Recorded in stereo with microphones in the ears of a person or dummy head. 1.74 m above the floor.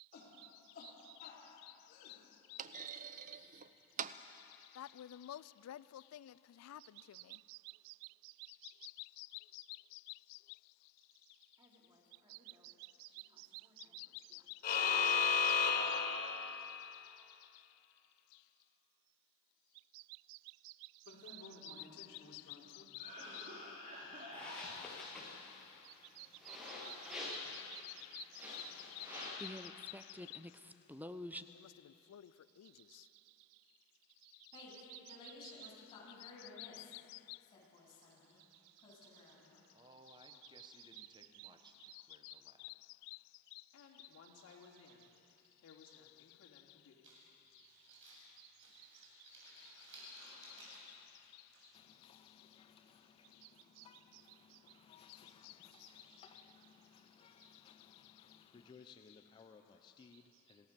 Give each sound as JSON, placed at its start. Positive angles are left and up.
{"t": 0.1, "sound": "a shout", "side_deg": 50, "distance_m": 4.0}
{"t": 2.6, "sound": "a clunk", "side_deg": -40, "distance_m": 0.7}
{"t": 4.8, "sound": "a woman speaking", "side_deg": 80, "distance_m": 0.6}
{"t": 11.6, "sound": "a woman speaking", "side_deg": -25, "distance_m": 3.5}
{"t": 14.6, "sound": "a car horn", "side_deg": 45, "distance_m": 3.0}
{"t": 21.1, "sound": "a man speaking", "side_deg": 60, "distance_m": 5.5}
{"t": 22.9, "sound": "a cough", "side_deg": -45, "distance_m": 4.0}
{"t": 24.3, "sound": "footsteps", "side_deg": 10, "distance_m": 6.5}
{"t": 29.4, "sound": "a woman speaking", "side_deg": -10, "distance_m": 0.8}
{"t": 31.5, "sound": "a man speaking", "side_deg": 75, "distance_m": 0.6}
{"t": 34.5, "sound": "a woman speaking", "side_deg": 25, "distance_m": 10.0}
{"t": 39.7, "sound": "a man speaking", "side_deg": -25, "distance_m": 1.5}
{"t": 43.7, "sound": "a woman speaking", "side_deg": 80, "distance_m": 3.5}
{"t": 47.0, "sound": "crumpling", "side_deg": -65, "distance_m": 8.0}
{"t": 51.7, "sound": "whispering", "side_deg": 30, "distance_m": 1.7}
{"t": 58.5, "sound": "a man speaking", "side_deg": 25, "distance_m": 1.0}